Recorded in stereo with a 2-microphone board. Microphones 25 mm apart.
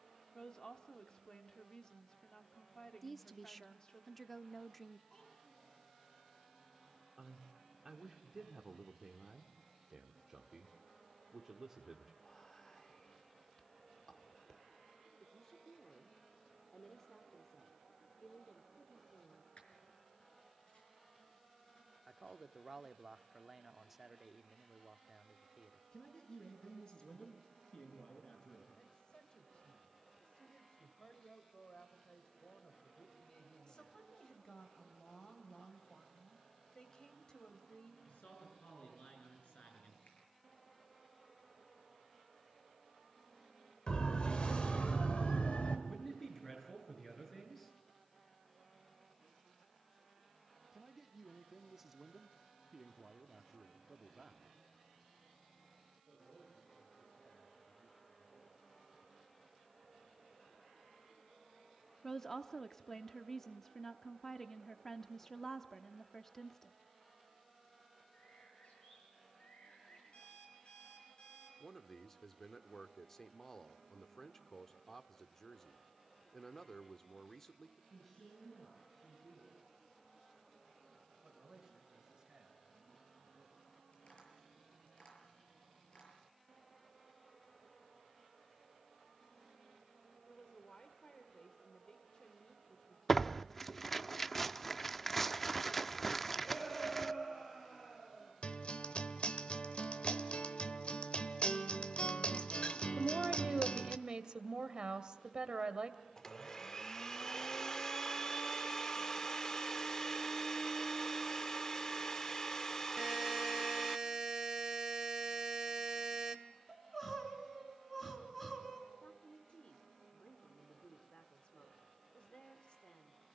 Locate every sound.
0.3 s a woman speaking: 35° left (ahead or behind), 1.3 m
3.0 s a woman speaking: 5° left (ahead or behind), 0.7 m
5.1 s a child speaking: 30° left (ahead or behind), 8.5 m
7.2 s a man speaking: 20° right (ahead or behind), 1.4 m
12.2 s whispering: 20° left (ahead or behind), 1.8 m
15.2 s a woman speaking: 20° left (ahead or behind), 1.2 m
19.6 s a squeak: 55° left (ahead or behind), 4.5 m
22.1 s a man speaking: 10° right (ahead or behind), 0.8 m
25.9 s a man speaking: 35° left (ahead or behind), 6 m
28.8 s a man speaking: 40° left (ahead or behind), 2.5 m
33.7 s a woman speaking: 30° left (ahead or behind), 3 m
38.0 s a man speaking: 65° left (ahead or behind), 7.5 m
40.1 s a finger snap: 80° left, 9 m
43.9 s a siren: 40° left (ahead or behind), 2.5 m; by 45.8 s 60° left (ahead or behind), 3 m
45.9 s a man speaking: 15° left (ahead or behind), 7.5 m
50.7 s a man speaking: 10° right (ahead or behind), 1.0 m
56.1 s a man speaking: 65° left (ahead or behind), 9.5 m
62.0 s a woman speaking: 20° left (ahead or behind), 0.8 m
68.1 s a bird: 70° left (ahead or behind), 9.5 m
70.1 s an alarm clock: 50° left (ahead or behind), 4.5 m
71.6 s a man speaking: 15° left (ahead or behind), 1.0 m
77.9 s a woman speaking: 5° left (ahead or behind), 9 m
81.2 s a man speaking: 20° right (ahead or behind), 4 m
83.9 s tapping: 50° left (ahead or behind), 7.5 m
90.3 s a woman speaking: 35° left (ahead or behind), 1.8 m
93.1 s tearing paper: 10° left (ahead or behind), 0.5 m
96.4 s a shout: 10° left (ahead or behind), 9 m
98.4 s a guitar: 50° left (ahead or behind), 0.9 m
103.0 s a woman speaking: 35° right (ahead or behind), 2.0 m
106.2 s a blender: 25° left (ahead or behind), 0.8 m
113.0 s a buzzer: 25° right (ahead or behind), 1.4 m
116.7 s crying: 15° left (ahead or behind), 4 m
119.0 s a woman speaking: 50° left (ahead or behind), 1.8 m